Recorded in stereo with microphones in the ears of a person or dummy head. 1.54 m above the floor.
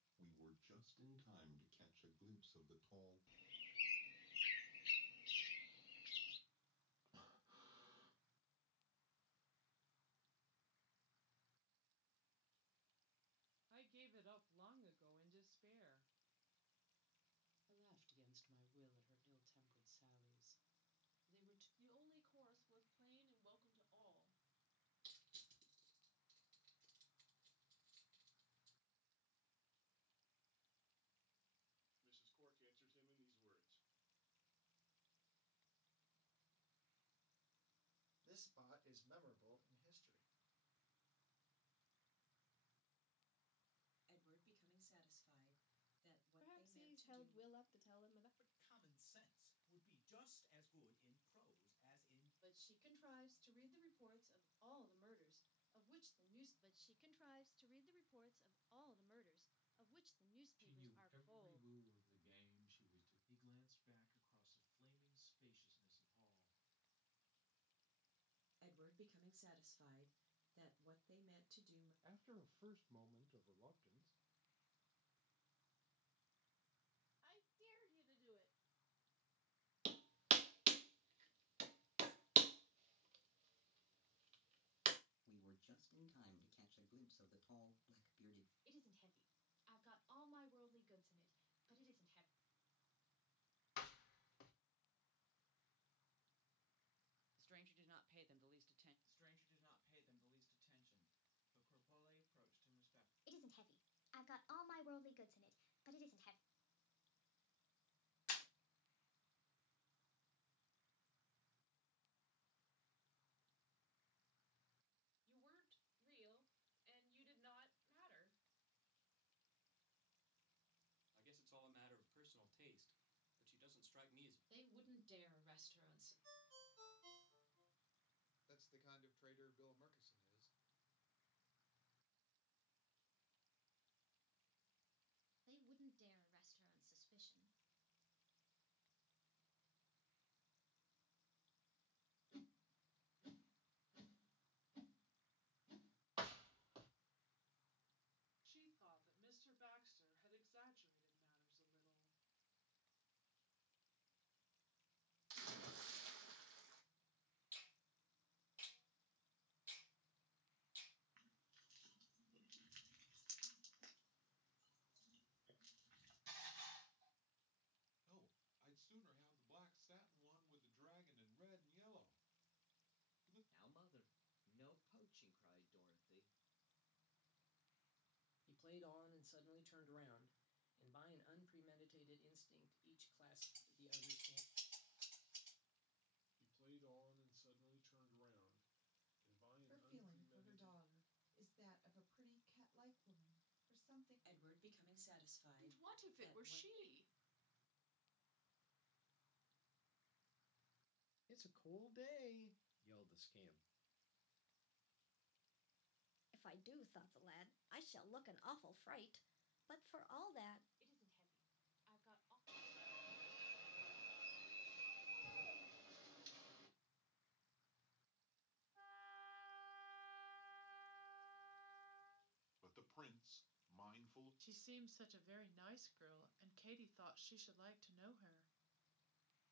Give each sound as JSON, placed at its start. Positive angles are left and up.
{"t": 0.2, "sound": "a man speaking", "side_deg": -65, "distance_m": 1.2}
{"t": 3.3, "sound": "a bird", "side_deg": 30, "distance_m": 0.9}
{"t": 7.0, "sound": "breathing", "side_deg": -20, "distance_m": 0.7}
{"t": 13.7, "sound": "a woman speaking", "side_deg": -60, "distance_m": 0.6}
{"t": 17.7, "sound": "a woman speaking", "side_deg": -45, "distance_m": 1.1}
{"t": 21.8, "sound": "a woman speaking", "side_deg": -70, "distance_m": 1.5}
{"t": 25.0, "sound": "crushing", "side_deg": -55, "distance_m": 3.0}
{"t": 32.0, "sound": "a man speaking", "side_deg": -30, "distance_m": 2.0}
{"t": 38.2, "sound": "a man speaking", "side_deg": -60, "distance_m": 2.5}
{"t": 44.1, "sound": "a woman speaking", "side_deg": -60, "distance_m": 3.5}
{"t": 46.4, "sound": "a woman speaking", "side_deg": 35, "distance_m": 0.6}
{"t": 48.4, "sound": "a man speaking", "side_deg": 50, "distance_m": 1.1}
{"t": 52.4, "sound": "a woman speaking", "side_deg": -25, "distance_m": 2.5}
{"t": 56.6, "sound": "a woman speaking", "side_deg": -5, "distance_m": 0.5}
{"t": 60.6, "sound": "a man speaking", "side_deg": -65, "distance_m": 3.0}
{"t": 63.3, "sound": "a man speaking", "side_deg": -25, "distance_m": 3.0}
{"t": 68.6, "sound": "a woman speaking", "side_deg": -80, "distance_m": 0.8}
{"t": 72.0, "sound": "a man speaking", "side_deg": -20, "distance_m": 0.5}
{"t": 77.2, "sound": "a woman speaking", "side_deg": -10, "distance_m": 0.7}
{"t": 79.8, "sound": "hammering", "side_deg": -40, "distance_m": 0.6}
{"t": 85.3, "sound": "a man speaking", "side_deg": 75, "distance_m": 1.3}
{"t": 88.7, "sound": "a woman speaking", "side_deg": -25, "distance_m": 2.5}
{"t": 93.8, "sound": "a door slam", "side_deg": 60, "distance_m": 1.0}
{"t": 97.4, "sound": "a woman speaking", "side_deg": -50, "distance_m": 0.6}
{"t": 99.0, "sound": "a woman speaking", "side_deg": -25, "distance_m": 4.0}
{"t": 103.3, "sound": "a woman speaking", "side_deg": 55, "distance_m": 0.7}
{"t": 108.3, "sound": "breaking glass", "side_deg": 45, "distance_m": 1.2}
{"t": 115.3, "sound": "a woman speaking", "side_deg": -60, "distance_m": 4.0}
{"t": 121.1, "sound": "a man speaking", "side_deg": -60, "distance_m": 1.5}
{"t": 124.5, "sound": "a woman speaking", "side_deg": -30, "distance_m": 2.0}
{"t": 126.2, "sound": "a ringtone", "side_deg": -65, "distance_m": 3.0}
{"t": 128.5, "sound": "a man speaking", "side_deg": 30, "distance_m": 1.2}
{"t": 135.5, "sound": "a woman speaking", "side_deg": -70, "distance_m": 0.8}
{"t": 142.3, "sound": "a whoosh", "side_deg": -40, "distance_m": 1.6}
{"t": 146.2, "sound": "a door slam", "side_deg": -35, "distance_m": 1.7}
{"t": 148.4, "sound": "a woman speaking", "side_deg": -60, "distance_m": 2.0}
{"t": 155.3, "sound": "a splash", "side_deg": -80, "distance_m": 0.8}
{"t": 157.5, "sound": "a finger snap", "side_deg": -15, "distance_m": 1.7}
{"t": 161.2, "sound": "crushing", "side_deg": -45, "distance_m": 0.8}
{"t": 166.3, "sound": "dishes clattering", "side_deg": -65, "distance_m": 2.5}
{"t": 168.1, "sound": "a man speaking", "side_deg": -50, "distance_m": 1.5}
{"t": 173.5, "sound": "a man speaking", "side_deg": 60, "distance_m": 0.9}
{"t": 178.5, "sound": "a man speaking", "side_deg": 35, "distance_m": 0.7}
{"t": 183.4, "sound": "scissors", "side_deg": -15, "distance_m": 2.5}
{"t": 186.4, "sound": "a man speaking", "side_deg": -45, "distance_m": 2.0}
{"t": 189.7, "sound": "a woman speaking", "side_deg": -40, "distance_m": 2.5}
{"t": 194.2, "sound": "a woman speaking", "side_deg": -75, "distance_m": 2.0}
{"t": 195.6, "sound": "a woman speaking", "side_deg": -65, "distance_m": 0.8}
{"t": 201.3, "sound": "a man speaking", "side_deg": 50, "distance_m": 0.6}
{"t": 206.3, "sound": "a woman speaking", "side_deg": 45, "distance_m": 0.5}
{"t": 210.8, "sound": "a woman speaking", "side_deg": -10, "distance_m": 1.8}
{"t": 212.5, "sound": "an alarm", "side_deg": -25, "distance_m": 1.8}
{"t": 218.8, "sound": "a trumpet", "side_deg": -20, "distance_m": 3.0}
{"t": 222.6, "sound": "a man speaking", "side_deg": 5, "distance_m": 1.2}
{"t": 224.4, "sound": "a woman speaking", "side_deg": -70, "distance_m": 0.7}